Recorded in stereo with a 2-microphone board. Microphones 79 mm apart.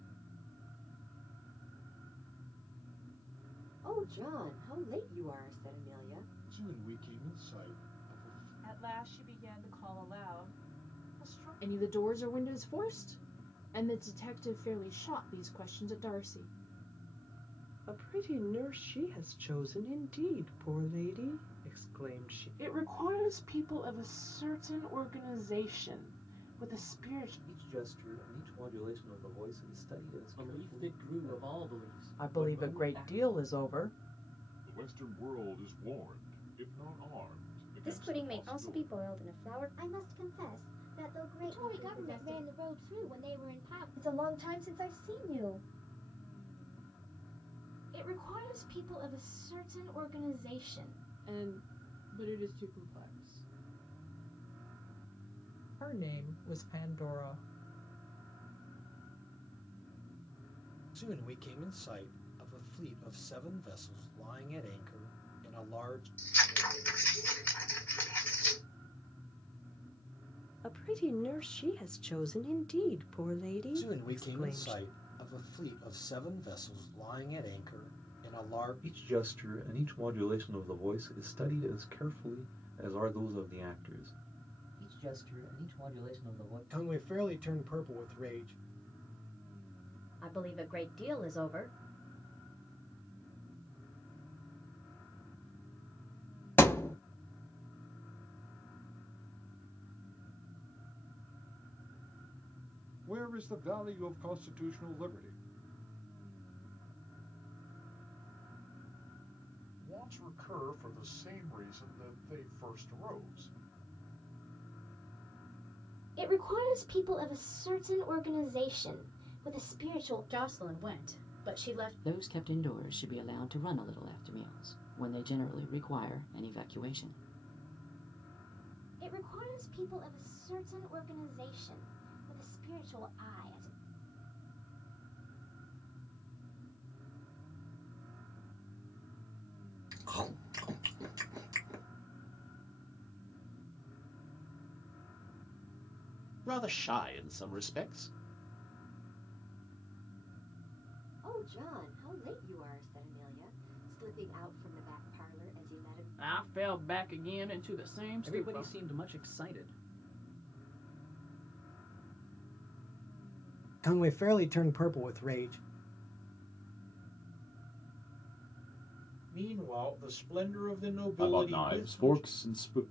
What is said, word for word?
Oh, John, how late you are, said Amelia. Soon we came in sight. At last she began to call aloud. Any of the doors or windows forced? And the detective fairly shot these questions at Darcy. A pretty nurse she has chosen, indeed, poor lady, exclaimed she. It requires people of a certain organization, with a spirit. Each gesture and each modulation of the voice is studied as a belief that grew of all beliefs. I believe a great deal is over. The Western world is warned, if not armed. This pudding may also be boiled in a flour. I must confess that though great Tory government ran the road through when they were in power. It's a long time since I've seen you. It requires people of a certain organization. And, but it is too complex. Her name was Pandora. Soon we came in sight of a fleet of seven vessels lying at anchor in a large... A pretty nurse she has chosen, indeed, poor lady. Soon we came in sight of a fleet of seven vessels lying at anchor in a large... Each gesture and each modulation of the voice is studied as carefully as are those of the actors. Each gesture and each modulation of the voice... Conway fairly turned purple with rage. I believe a great deal is over. Where is the value of constitutional liberty? Wants recur for the same reason that they first arose. It requires people of a certain organization with a spiritual... Jocelyn went, but she left... Those kept indoors should be allowed to run a little after meals, when they generally require an evacuation. It requires people of a certain organization with a spiritual eye as a... Rather shy in some respects. Oh, John, how late you are, said Amelia, slipping out from the back parlor as he met him. I fell back again into the same stupor. Everybody seemed much excited. Conway fairly turned purple with rage. Meanwhile, the splendor of the nobility... I bought knives, forks, and spoons.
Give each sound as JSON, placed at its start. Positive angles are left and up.
{"t": 3.8, "sound": "a woman speaking", "side_deg": -50, "distance_m": 1.4}
{"t": 6.5, "sound": "a man speaking", "side_deg": -75, "distance_m": 1.5}
{"t": 8.6, "sound": "a woman speaking", "side_deg": -30, "distance_m": 2.0}
{"t": 11.6, "sound": "a woman speaking", "side_deg": 35, "distance_m": 0.6}
{"t": 17.9, "sound": "a woman speaking", "side_deg": -20, "distance_m": 0.9}
{"t": 22.6, "sound": "a woman speaking", "side_deg": -35, "distance_m": 1.1}
{"t": 27.5, "sound": "a man speaking", "side_deg": -40, "distance_m": 1.4}
{"t": 30.4, "sound": "a man speaking", "side_deg": -70, "distance_m": 2.0}
{"t": 32.2, "sound": "a woman speaking", "side_deg": 40, "distance_m": 0.7}
{"t": 34.7, "sound": "a man speaking", "side_deg": -70, "distance_m": 1.8}
{"t": 37.9, "sound": "a woman speaking", "side_deg": -10, "distance_m": 1.0}
{"t": 39.8, "sound": "a woman speaking", "side_deg": -45, "distance_m": 2.0}
{"t": 41.4, "sound": "a woman speaking", "side_deg": -75, "distance_m": 0.9}
{"t": 44.0, "sound": "a woman speaking", "side_deg": -85, "distance_m": 1.3}
{"t": 47.9, "sound": "a woman speaking", "side_deg": -70, "distance_m": 2.5}
{"t": 51.3, "sound": "a woman speaking", "side_deg": -85, "distance_m": 1.4}
{"t": 55.8, "sound": "a woman speaking", "side_deg": 50, "distance_m": 0.7}
{"t": 61.0, "sound": "a man speaking", "side_deg": 0, "distance_m": 0.9}
{"t": 66.2, "sound": "scissors", "side_deg": 20, "distance_m": 1.1}
{"t": 70.6, "sound": "a woman speaking", "side_deg": 10, "distance_m": 0.6}
{"t": 73.8, "sound": "a man speaking", "side_deg": 55, "distance_m": 0.9}
{"t": 78.8, "sound": "a man speaking", "side_deg": -25, "distance_m": 1.3}
{"t": 84.8, "sound": "a man speaking", "side_deg": -55, "distance_m": 2.0}
{"t": 86.7, "sound": "a man speaking", "side_deg": -15, "distance_m": 1.2}
{"t": 90.2, "sound": "a woman speaking", "side_deg": 0, "distance_m": 0.8}
{"t": 96.6, "sound": "a thud", "side_deg": 25, "distance_m": 0.8}
{"t": 103.1, "sound": "a man speaking", "side_deg": -15, "distance_m": 0.7}
{"t": 109.8, "sound": "a man speaking", "side_deg": -35, "distance_m": 2.0}
{"t": 116.2, "sound": "a woman speaking", "side_deg": -65, "distance_m": 1.6}
{"t": 120.3, "sound": "a woman speaking", "side_deg": -65, "distance_m": 1.8}
{"t": 122.0, "sound": "a man speaking", "side_deg": 75, "distance_m": 0.6}
{"t": 129.0, "sound": "a woman speaking", "side_deg": -70, "distance_m": 2.0}
{"t": 139.9, "sound": "chewing", "side_deg": -50, "distance_m": 1.4}
{"t": 146.5, "sound": "a man speaking", "side_deg": 5, "distance_m": 0.8}
{"t": 151.2, "sound": "a woman speaking", "side_deg": -50, "distance_m": 1.8}
{"t": 156.2, "sound": "a woman speaking", "side_deg": -15, "distance_m": 0.6}
{"t": 158.2, "sound": "a man speaking", "side_deg": -20, "distance_m": 0.9}
{"t": 163.8, "sound": "a man speaking", "side_deg": 35, "distance_m": 0.5}
{"t": 169.3, "sound": "a man speaking", "side_deg": -35, "distance_m": 1.8}
{"t": 171.2, "sound": "a man speaking", "side_deg": 80, "distance_m": 0.5}